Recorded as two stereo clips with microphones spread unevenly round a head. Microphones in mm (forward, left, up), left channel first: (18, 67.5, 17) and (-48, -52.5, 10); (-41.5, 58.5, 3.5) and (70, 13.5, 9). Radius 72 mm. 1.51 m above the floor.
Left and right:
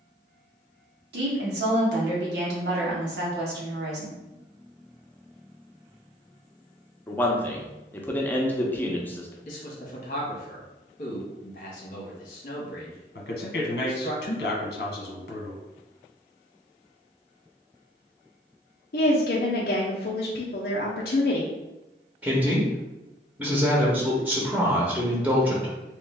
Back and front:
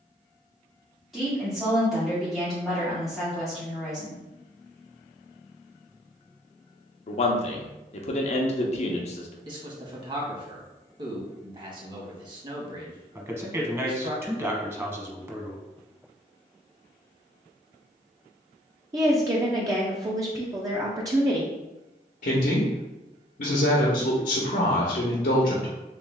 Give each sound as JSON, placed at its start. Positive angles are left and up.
{"t": 1.1, "sound": "a woman speaking", "azimuth_deg": -110, "distance_m": 1.5}
{"t": 7.1, "sound": "a man speaking", "azimuth_deg": 135, "distance_m": 0.8}
{"t": 9.4, "sound": "a man speaking", "azimuth_deg": 25, "distance_m": 1.4}
{"t": 13.2, "sound": "a man speaking", "azimuth_deg": 45, "distance_m": 1.1}
{"t": 18.9, "sound": "a woman speaking", "azimuth_deg": 40, "distance_m": 0.6}
{"t": 22.2, "sound": "a woman speaking", "azimuth_deg": 160, "distance_m": 0.9}